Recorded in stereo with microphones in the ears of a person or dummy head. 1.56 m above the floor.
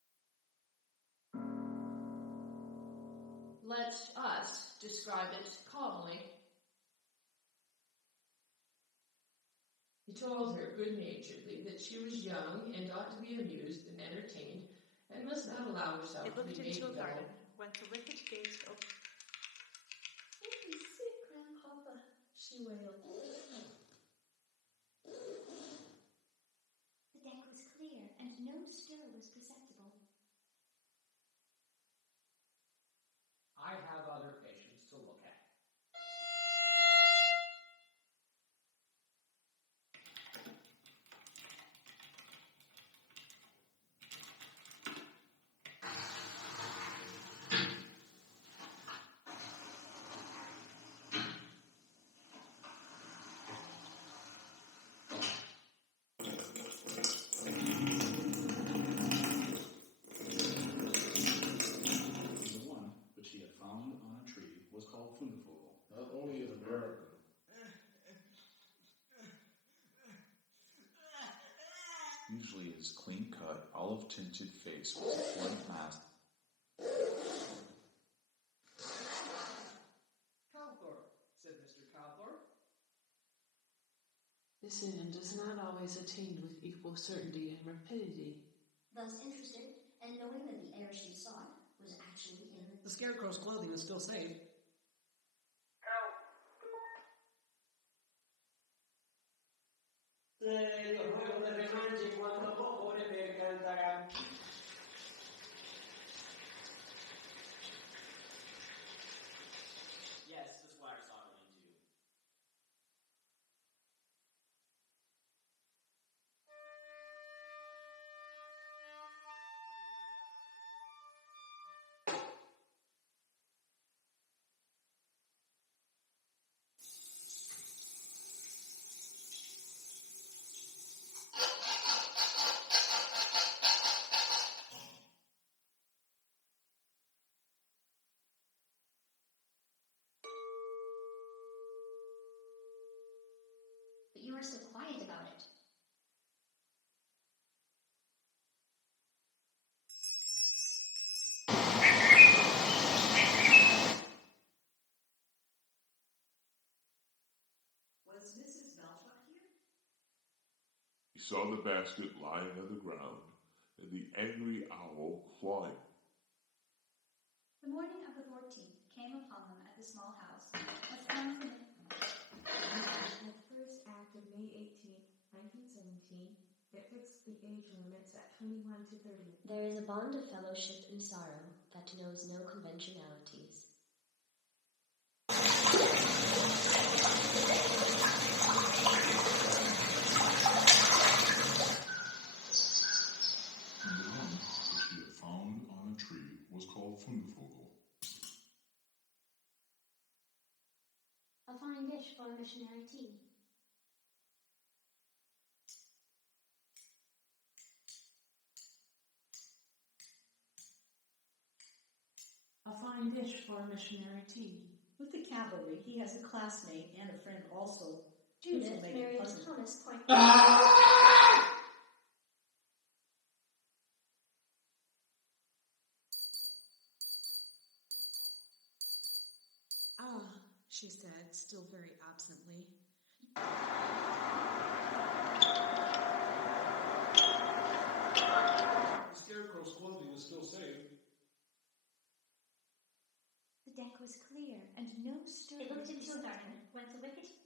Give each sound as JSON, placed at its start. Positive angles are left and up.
{"t": 1.3, "sound": "a piano", "side_deg": -85, "distance_m": 2.0}
{"t": 3.6, "sound": "a woman speaking", "side_deg": -30, "distance_m": 1.7}
{"t": 10.1, "sound": "a woman speaking", "side_deg": -55, "distance_m": 2.0}
{"t": 16.2, "sound": "a woman speaking", "side_deg": 65, "distance_m": 0.7}
{"t": 17.7, "sound": "typing on a keyboard", "side_deg": 50, "distance_m": 0.7}
{"t": 20.4, "sound": "a woman speaking", "side_deg": -10, "distance_m": 1.8}
{"t": 23.0, "sound": "a zipper", "side_deg": 35, "distance_m": 0.7}
{"t": 27.1, "sound": "a woman speaking", "side_deg": -40, "distance_m": 0.8}
{"t": 33.6, "sound": "a man speaking", "side_deg": -65, "distance_m": 1.9}
{"t": 35.9, "sound": "a violin", "side_deg": -40, "distance_m": 3.5}
{"t": 39.9, "sound": "typing on a keyboard", "side_deg": -70, "distance_m": 0.7}
{"t": 45.8, "sound": "a sliding door", "side_deg": -65, "distance_m": 1.5}
{"t": 49.3, "sound": "a sliding door", "side_deg": -10, "distance_m": 3.5}
{"t": 56.2, "sound": "dripping", "side_deg": -40, "distance_m": 0.7}
{"t": 62.4, "sound": "a man speaking", "side_deg": -15, "distance_m": 3.5}
{"t": 65.9, "sound": "a man speaking", "side_deg": -15, "distance_m": 3.5}
{"t": 67.5, "sound": "crying", "side_deg": -35, "distance_m": 0.9}
{"t": 72.3, "sound": "a man speaking", "side_deg": -25, "distance_m": 0.6}
{"t": 75.0, "sound": "a zipper", "side_deg": 0, "distance_m": 1.4}
{"t": 80.5, "sound": "a woman speaking", "side_deg": -30, "distance_m": 1.4}
{"t": 84.6, "sound": "a woman speaking", "side_deg": 45, "distance_m": 0.8}
{"t": 88.9, "sound": "a woman speaking", "side_deg": -25, "distance_m": 4.0}
{"t": 92.8, "sound": "a man speaking", "side_deg": -75, "distance_m": 0.8}
{"t": 95.8, "sound": "a man speaking", "side_deg": -20, "distance_m": 2.5}
{"t": 100.4, "sound": "laughter", "side_deg": -75, "distance_m": 3.0}
{"t": 104.1, "sound": "boiling", "side_deg": -70, "distance_m": 3.5}
{"t": 110.2, "sound": "a man speaking", "side_deg": -35, "distance_m": 2.0}
{"t": 116.5, "sound": "a flute", "side_deg": -30, "distance_m": 2.0}
{"t": 122.1, "sound": "tapping", "side_deg": -45, "distance_m": 1.8}
{"t": 126.8, "sound": "a running tap", "side_deg": -40, "distance_m": 2.5}
{"t": 131.3, "sound": "an alarm clock", "side_deg": -25, "distance_m": 1.5}
{"t": 134.7, "sound": "a clunk", "side_deg": -25, "distance_m": 2.0}
{"t": 140.2, "sound": "a clink", "side_deg": -45, "distance_m": 0.8}
{"t": 144.2, "sound": "a woman speaking", "side_deg": 5, "distance_m": 1.4}
{"t": 149.9, "sound": "a bell", "side_deg": -60, "distance_m": 1.0}
{"t": 151.5, "sound": "a bird", "side_deg": 5, "distance_m": 0.5}
{"t": 158.1, "sound": "a woman speaking", "side_deg": -60, "distance_m": 4.0}
{"t": 161.2, "sound": "a man speaking", "side_deg": -25, "distance_m": 0.5}
{"t": 167.6, "sound": "a woman speaking", "side_deg": -15, "distance_m": 3.0}
{"t": 170.5, "sound": "a squeak", "side_deg": -10, "distance_m": 1.2}
{"t": 173.2, "sound": "a woman speaking", "side_deg": -5, "distance_m": 2.5}
{"t": 179.4, "sound": "a woman speaking", "side_deg": -30, "distance_m": 1.0}
{"t": 185.3, "sound": "a bird", "side_deg": -30, "distance_m": 0.7}
{"t": 191.9, "sound": "a bird", "side_deg": -30, "distance_m": 1.6}
{"t": 193.8, "sound": "a man speaking", "side_deg": 45, "distance_m": 1.4}
{"t": 198.0, "sound": "a clunk", "side_deg": 70, "distance_m": 0.5}
{"t": 201.5, "sound": "a woman speaking", "side_deg": -20, "distance_m": 1.3}
{"t": 205.7, "sound": "scissors", "side_deg": -10, "distance_m": 1.6}
{"t": 212.7, "sound": "a woman speaking", "side_deg": -70, "distance_m": 1.3}
{"t": 215.0, "sound": "a woman speaking", "side_deg": -35, "distance_m": 1.2}
{"t": 218.4, "sound": "a woman speaking", "side_deg": 30, "distance_m": 1.8}
{"t": 220.1, "sound": "a scream", "side_deg": -25, "distance_m": 3.0}
{"t": 226.1, "sound": "an alarm", "side_deg": -65, "distance_m": 1.3}
{"t": 230.0, "sound": "a woman speaking", "side_deg": -60, "distance_m": 0.6}
{"t": 233.4, "sound": "a doorbell", "side_deg": 35, "distance_m": 0.7}
{"t": 239.1, "sound": "a man speaking", "side_deg": -55, "distance_m": 2.5}
{"t": 243.7, "sound": "a woman speaking", "side_deg": -15, "distance_m": 0.8}
{"t": 245.6, "sound": "a woman speaking", "side_deg": -35, "distance_m": 1.2}